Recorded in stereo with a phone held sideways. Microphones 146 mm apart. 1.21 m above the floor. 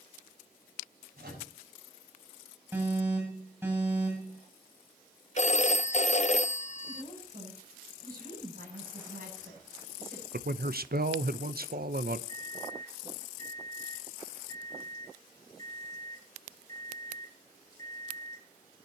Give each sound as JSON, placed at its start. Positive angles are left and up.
{"t": 1.2, "sound": "a microwave", "side_deg": -85, "distance_m": 7.5}
{"t": 2.7, "sound": "an alarm", "side_deg": -20, "distance_m": 9.0}
{"t": 5.4, "sound": "a phone ringing", "side_deg": 50, "distance_m": 0.5}
{"t": 6.9, "sound": "a woman speaking", "side_deg": -70, "distance_m": 9.5}
{"t": 10.3, "sound": "a man speaking", "side_deg": -75, "distance_m": 0.9}
{"t": 12.3, "sound": "an alarm clock", "side_deg": -50, "distance_m": 6.5}